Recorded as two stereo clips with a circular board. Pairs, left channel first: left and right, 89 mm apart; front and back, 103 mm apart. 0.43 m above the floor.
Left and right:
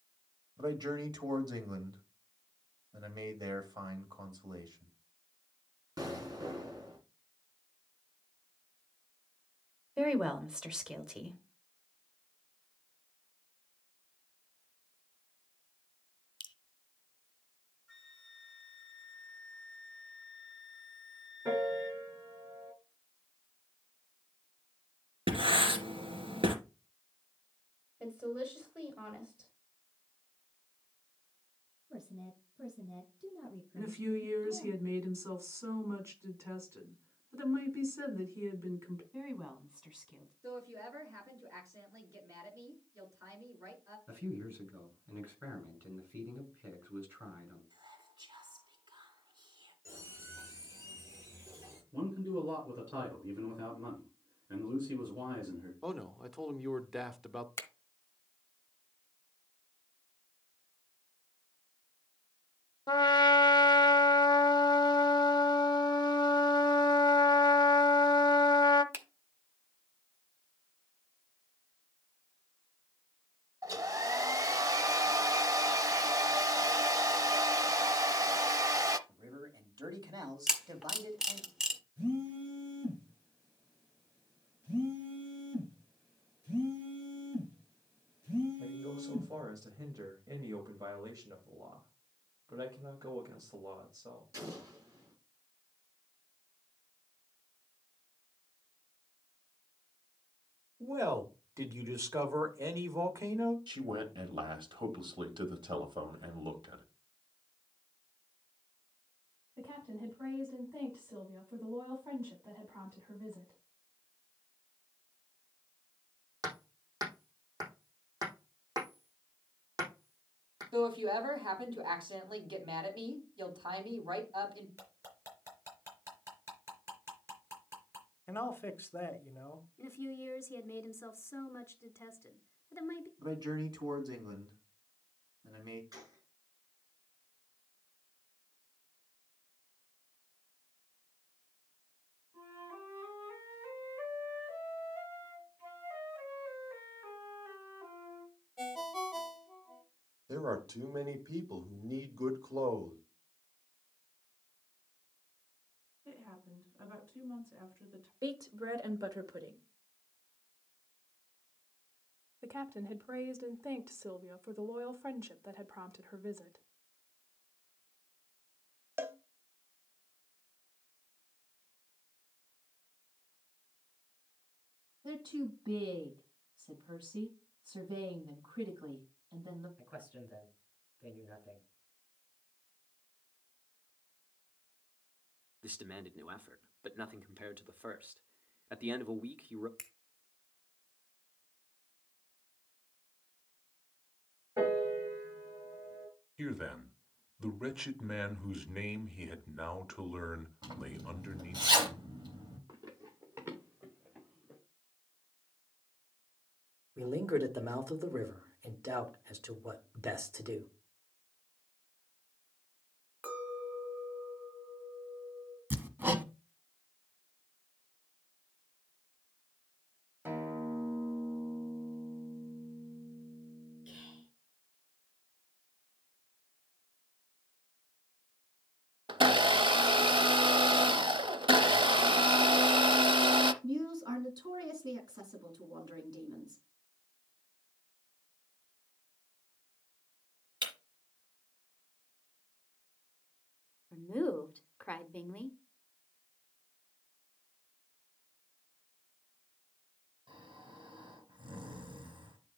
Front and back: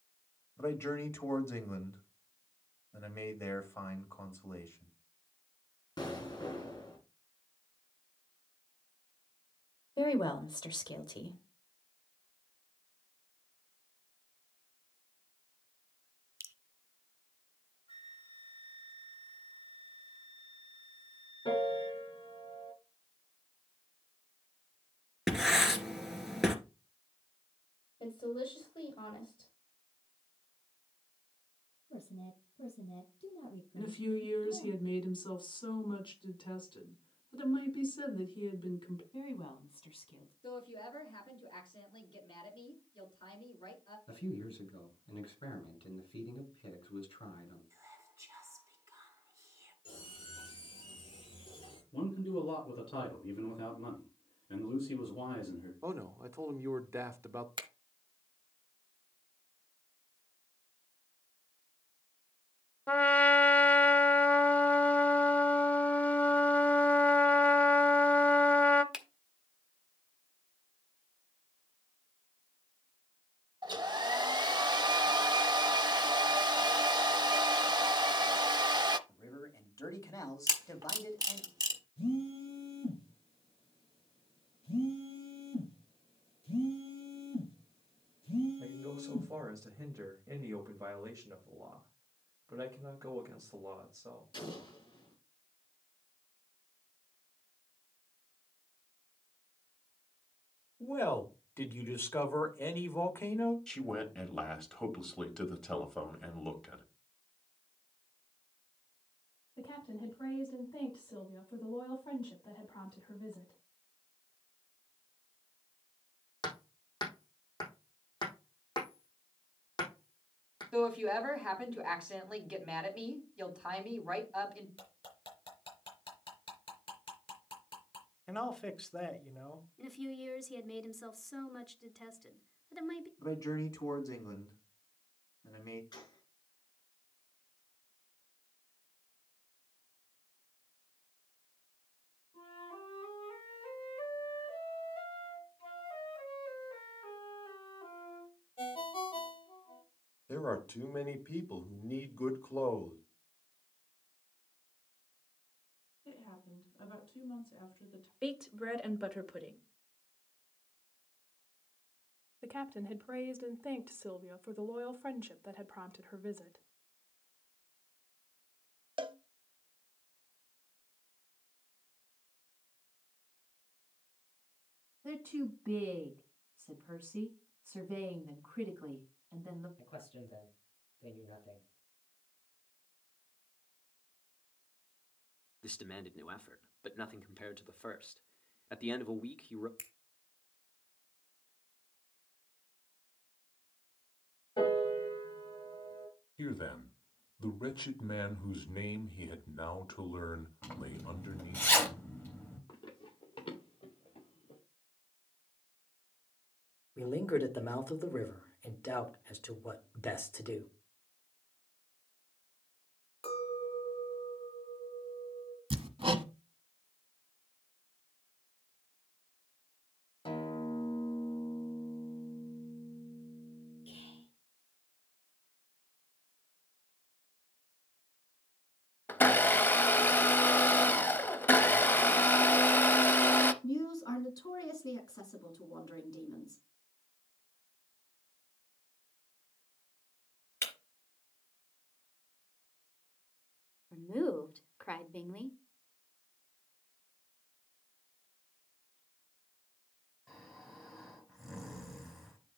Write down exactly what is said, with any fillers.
But I journeyed towards England, and I may there find consolation. Very well, Mister Skeelty. It's deliciously honest. Percinet, Percinet, do not reproach. In a few years oh. he had made himself so much detested that it might be said that he had been comp- Very well, Mister Skeelty. So if you ever happen to accidentally get mad at me, you'll tie me right up. A few years ago, an experiment in the feeding of pigs was tried on... One can do a lot with a title, even without money. And Lucy was wise in her... Oh no, I told him you were daft about... River and dirty canals divided and... I can go so far as to hinder any open violation of the law, but I cannot go against the law itself. Well, did you discover any volcano? She went at last hopelessly to the telephone and looked at it. The captain had praised and thanked Sylvia for the loyal friendship that had prompted her visit. So if you ever happen to accidentally get mad at me, you'll tie me right up in... And I'll fix that, you know. In a few years he had made himself so much detested that it might be... But I journeyed towards England, and I made... There are too many people who need good clothes. It happened about two months after the... T- Baked bread and butter pudding. The captain had praised and thanked Sylvia for the loyal friendship that had prompted her visit. They're too big, said Percy, surveying them critically, and then looked... I questioned them. They knew nothing. This demanded no effort, but nothing compared to the first. At the end of a week, he wrote... Here then, the wretched man whose name he had now to learn lay underneath... We lingered at the mouth of the river in doubt as to what best to do. Mules are notoriously accessible to wandering demons. Removed, cried Bingley.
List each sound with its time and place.
0.6 s a man speaking: 60° right, 1.8 m
6.0 s an explosion: 45° right, 3.5 m
10.0 s a woman speaking: 10° right, 1.5 m
16.4 s dripping: 115° left, 0.6 m
17.9 s a flute: straight ahead, 2.5 m
21.4 s a piano: 35° right, 7 m
25.3 s writing: 90° right, 2.5 m
28.0 s a woman speaking: 10° right, 1.9 m
31.9 s a woman speaking: 10° right, 7 m
33.7 s a woman speaking: 35° right, 3.5 m
39.1 s a woman speaking: 10° right, 3 m
40.4 s a woman speaking: 35° right, 5.5 m
44.1 s a man speaking: 25° right, 5 m
47.7 s whispering: 120° right, 3 m
49.9 s a squeak: 35° right, 7 m
51.9 s a man speaking: 30° right, 4.5 m
55.8 s a man speaking: 170° right, 0.8 m
57.6 s a finger snap: 150° left, 1.3 m
62.9 s a trumpet: 75° left, 0.6 m
68.9 s a finger snap: 105° right, 1.2 m
73.6 s a hair dryer: 135° right, 0.6 m
79.1 s a man speaking: 55° right, 2 m
80.5 s a camera shutter: 170° right, 1.6 m
82.0 s a phone buzzing: 20° right, 6.5 m
88.6 s a man speaking: 130° right, 2.0 m
94.3 s an explosion: 40° right, 4.5 m
100.8 s a man speaking: 55° right, 1.6 m
103.7 s a man speaking: 85° right, 2.5 m
109.6 s a woman speaking: 30° right, 3.5 m
116.4 s hammering: 40° right, 4 m
120.7 s a woman speaking: 100° right, 3 m
124.8 s cutlery clinking: 30° right, 4.5 m
128.3 s a man speaking: 80° left, 0.8 m
129.8 s a woman speaking: 90° left, 1.0 m
133.2 s a man speaking: 55° right, 3 m
135.9 s a gunshot: 45° right, 5.5 m
142.3 s a flute: 25° right, 3.5 m
148.6 s a ringtone: straight ahead, 1.1 m
150.3 s a man speaking: 65° right, 1.7 m
156.1 s a woman speaking: 30° right, 5.5 m
158.2 s a woman speaking: 100° right, 1.0 m
162.4 s a woman speaking: 125° right, 1.0 m
169.0 s a cowbell: 150° right, 0.5 m
175.0 s a woman speaking: 115° right, 2.5 m
179.8 s a man speaking: 20° right, 4.5 m
185.6 s a man speaking: 55° right, 0.7 m
189.8 s a finger snap: 175° left, 1.9 m
194.6 s a piano: 40° right, 6.5 m
196.4 s a man speaking: 5° right, 1.2 m
200.6 s a zipper: 70° right, 3 m
202.7 s running footsteps: 45° right, 3 m; by 204.6 s 5° right, 3 m
207.0 s a man speaking: 55° right, 1.3 m
213.2 s a clink: 15° right, 3 m
215.7 s hammering: 155° right, 0.9 m
220.2 s a guitar: 25° right, 1.5 m
223.9 s whispering: 10° right, 5.5 m
229.1 s a blender: 70° right, 0.7 m
233.6 s a woman speaking: 50° right, 3.5 m
240.6 s breaking glass: 65° right, 3.5 m
243.9 s a woman speaking: 50° left, 0.7 m
250.3 s snoring: 90° right, 3.5 m